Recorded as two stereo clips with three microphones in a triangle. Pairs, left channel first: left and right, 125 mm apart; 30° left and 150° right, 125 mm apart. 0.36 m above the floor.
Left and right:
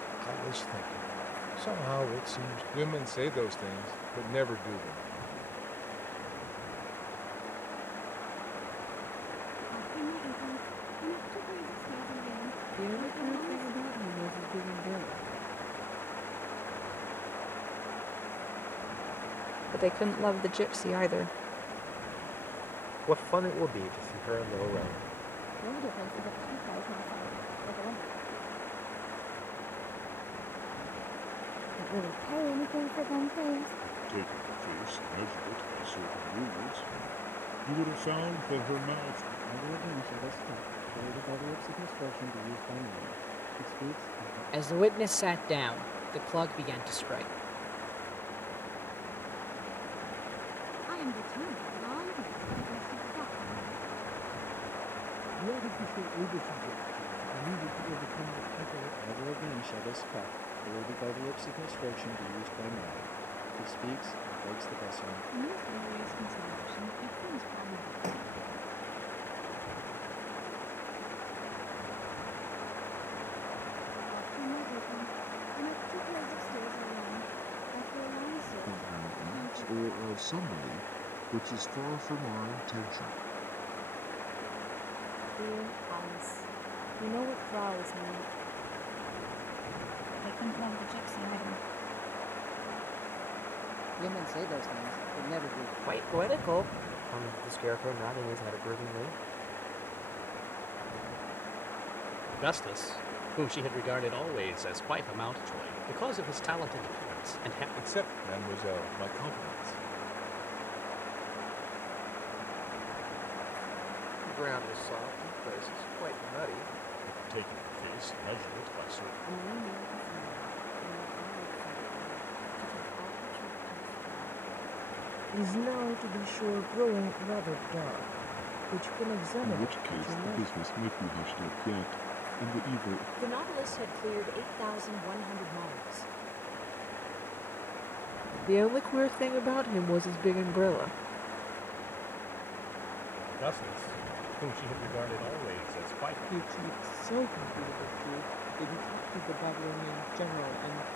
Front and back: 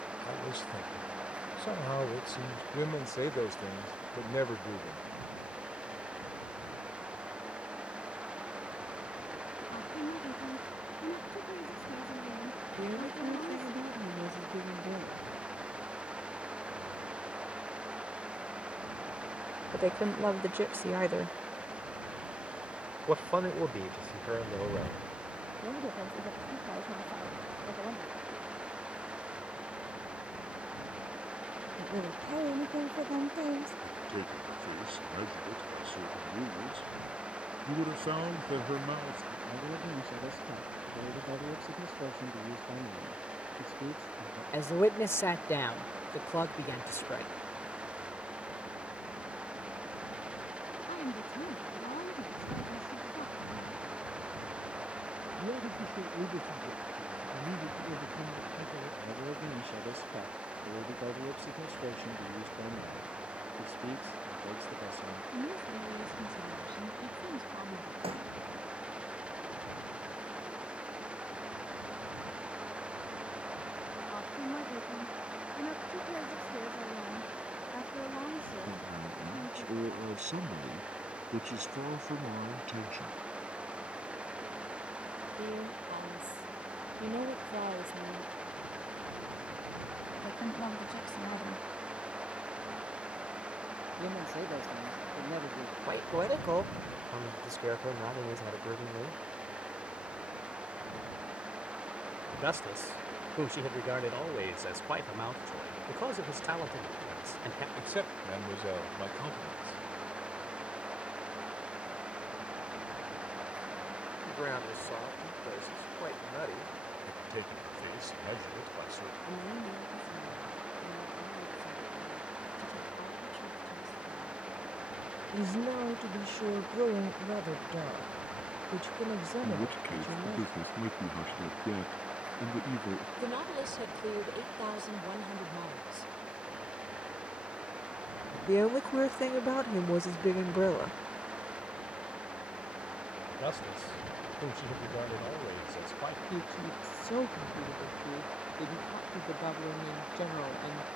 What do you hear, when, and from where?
0.2 s a man speaking: 5° left
2.7 s a man speaking: 10° left
9.7 s a woman speaking: 60° left
12.8 s a woman speaking: 165° right
19.7 s a woman speaking: 170° left
23.1 s a man speaking: 140° left
25.6 s a woman speaking: 135° left
31.8 s a woman speaking: 165° left
33.8 s a man speaking: 105° right
39.5 s a man speaking: 110° right
44.5 s a man speaking: 10° right
50.9 s a woman speaking: 5° left
55.4 s a man speaking: 160° right
59.0 s a man speaking: 175° left
65.3 s a woman speaking: 95° right
68.0 s a thud: 110° right
74.1 s a woman speaking: 110° left
78.7 s a man speaking: 145° right
85.4 s a woman speaking: 160° right
90.2 s a woman speaking: 80° left
94.0 s a man speaking: 175° right
95.9 s a man speaking: 140° right
102.3 s a man speaking: 165° right
107.8 s a man speaking: 145° left
114.3 s a man speaking: 45° left
117.1 s a man speaking: 105° right
119.2 s a woman speaking: 15° left
125.3 s a woman speaking: 150° right
129.4 s a man speaking: 105° left
133.2 s a woman speaking: 145° right
138.5 s a woman speaking: 35° left
143.3 s a man speaking: 25° left
146.3 s a woman speaking: 75° left